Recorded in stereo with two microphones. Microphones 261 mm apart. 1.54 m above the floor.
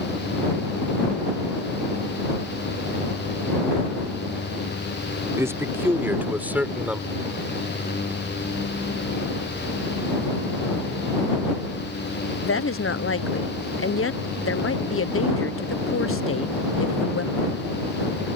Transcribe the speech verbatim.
It is peculiar to a certain number. That is not likely, and yet there might be a danger to the poor state if the weapon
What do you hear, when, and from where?
5.4 s a man speaking: 10° right (ahead or behind); by 7.0 s 5° right (ahead or behind)
12.4 s a woman speaking: 55° left (ahead or behind)